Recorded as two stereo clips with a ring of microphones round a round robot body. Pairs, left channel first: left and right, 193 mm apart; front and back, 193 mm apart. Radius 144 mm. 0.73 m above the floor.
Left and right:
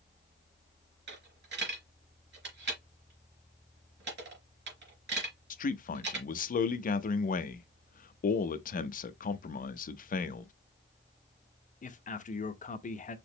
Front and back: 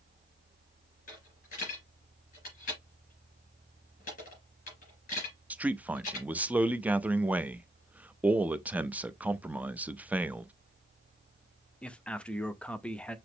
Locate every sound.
1.1 s a dropped coin: 65° right, 3.5 m
5.5 s a man speaking: 100° left, 0.6 m
11.8 s a man speaking: 80° left, 0.8 m